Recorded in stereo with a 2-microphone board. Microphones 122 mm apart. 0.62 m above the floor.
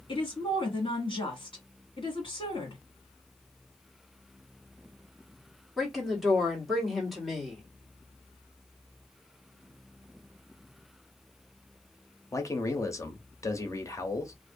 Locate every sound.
0.1 s a woman speaking: 45° left (ahead or behind), 1.4 m
5.8 s a woman speaking: centre (ahead or behind), 1.1 m
12.3 s a man speaking: 25° left (ahead or behind), 0.6 m